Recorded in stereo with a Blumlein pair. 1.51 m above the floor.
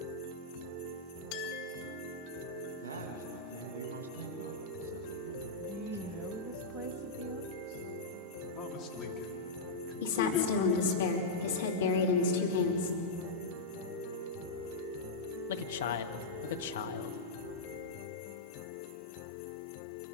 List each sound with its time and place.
1.3 s a clink: 40° left, 1.6 m
2.7 s a man speaking: 55° right, 2 m
5.6 s a woman speaking: 20° right, 1.5 m
8.6 s a man speaking: 20° left, 4 m
10.0 s a woman speaking: 60° left, 3 m
15.5 s a man speaking: 60° left, 1.3 m